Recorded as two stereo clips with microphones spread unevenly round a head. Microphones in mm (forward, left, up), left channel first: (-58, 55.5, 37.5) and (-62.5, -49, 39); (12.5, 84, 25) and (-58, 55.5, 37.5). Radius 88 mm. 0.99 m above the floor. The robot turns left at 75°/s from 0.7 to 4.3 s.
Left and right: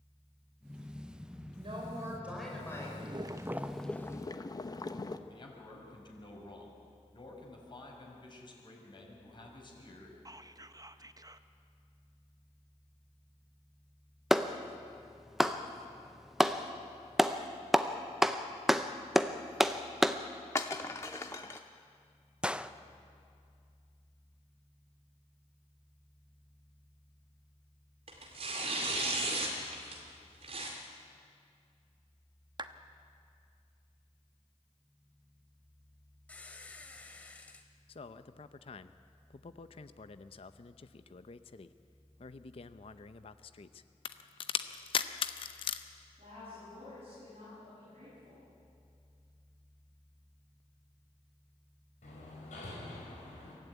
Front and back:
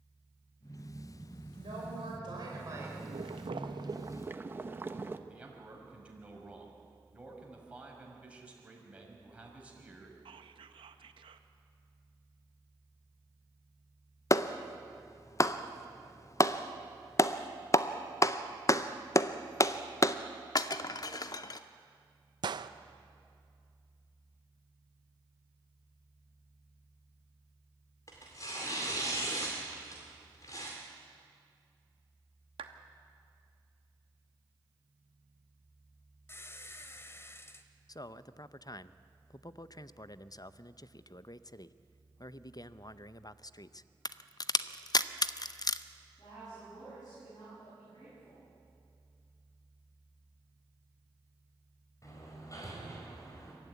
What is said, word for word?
No more dynamite. The Emperor can do no wrong, nor can the five ambitious great men who have his ear. So, at the proper time, Popopo transported himself in a jiffy to a great city, where he began wandering about the streets. The House of Lords could not but be grateful.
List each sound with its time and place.
1.6 s a woman speaking: 120° right, 5.5 m; by 2.9 s 140° left, 5.5 m
3.0 s boiling: 125° right, 1.2 m; by 5.2 s 140° left, 1.2 m
5.3 s a man speaking: 130° left, 6 m
10.2 s whispering: 145° right, 1.0 m
14.3 s a clap: 5° right, 0.6 m
20.6 s breaking glass: 25° left, 0.6 m
22.4 s a gunshot: 175° right, 0.7 m
28.1 s tearing paper: 45° right, 2 m
32.6 s a clap: 140° right, 1.0 m
36.3 s a squeak: 30° left, 0.8 m
37.9 s a man speaking: 50° left, 0.7 m
44.0 s a crack: 45° left, 0.6 m
46.2 s a woman speaking: 40° right, 9.5 m
52.0 s hammering: 65° left, 5.5 m